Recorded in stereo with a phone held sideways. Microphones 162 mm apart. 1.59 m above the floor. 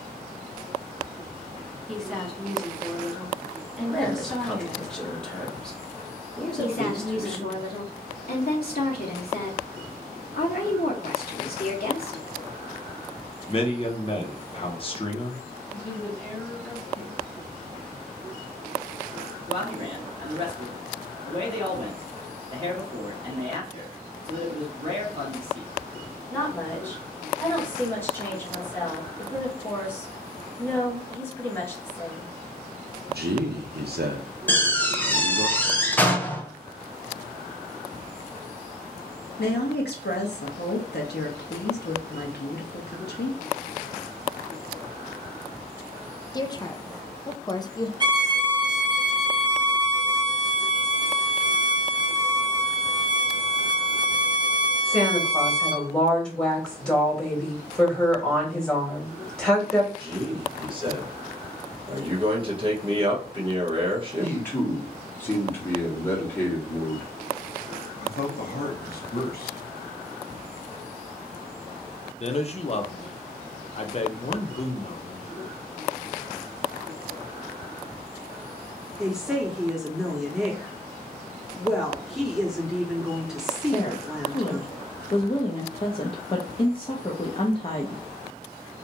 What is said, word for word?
He sounds musical a little. And then started in terms. He sounds musical a little, and then started and said, "Are there any more questions, dear guest?" Many young men, Palestrina. Rodney ran, and the rest of them. Away they all went, the hare before and they after, so that it was rare fun to see. Not much. I don't see much change myself, but of course, no, he's pretty much the same. Gee, he said. May I express a hope that you're pleased with my beautiful country? Dear Charlie, of course, beautiful. Santa Claus had a large wax doll baby for her on his arm, tucked up. Gee, he said, are you going to take me up in your airship? He, too, seemed to be in a meditative mood. I thought the heart was worse. Then, as you love me, I beg one boon of you. They say he is a millionaire. Well, he isn't even going to see Atlanta. Was willing and pleasant, but insufferably untidy.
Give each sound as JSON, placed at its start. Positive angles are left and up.
{"t": 1.9, "sound": "a woman speaking", "side_deg": 0, "distance_m": 1.6}
{"t": 3.9, "sound": "a man speaking", "side_deg": 5, "distance_m": 1.4}
{"t": 6.6, "sound": "a woman speaking", "side_deg": 80, "distance_m": 1.3}
{"t": 13.5, "sound": "a man speaking", "side_deg": 35, "distance_m": 1.0}
{"t": 15.7, "sound": "a woman speaking", "side_deg": 10, "distance_m": 2.0}
{"t": 19.5, "sound": "a man speaking", "side_deg": -40, "distance_m": 1.4}
{"t": 26.3, "sound": "a woman speaking", "side_deg": 15, "distance_m": 1.7}
{"t": 33.1, "sound": "a man speaking", "side_deg": -80, "distance_m": 0.5}
{"t": 34.5, "sound": "a door slam", "side_deg": 10, "distance_m": 0.6}
{"t": 39.4, "sound": "a woman speaking", "side_deg": 85, "distance_m": 1.0}
{"t": 46.3, "sound": "a woman speaking", "side_deg": 25, "distance_m": 0.5}
{"t": 48.0, "sound": "a violin", "side_deg": -25, "distance_m": 0.8}
{"t": 54.9, "sound": "a woman speaking", "side_deg": 5, "distance_m": 2.0}
{"t": 59.9, "sound": "a man speaking", "side_deg": -30, "distance_m": 1.3}
{"t": 64.2, "sound": "a man speaking", "side_deg": 15, "distance_m": 1.6}
{"t": 68.0, "sound": "a man speaking", "side_deg": 70, "distance_m": 1.2}
{"t": 72.2, "sound": "a man speaking", "side_deg": 40, "distance_m": 0.6}
{"t": 79.0, "sound": "a woman speaking", "side_deg": -5, "distance_m": 1.6}
{"t": 83.7, "sound": "a woman speaking", "side_deg": 35, "distance_m": 0.6}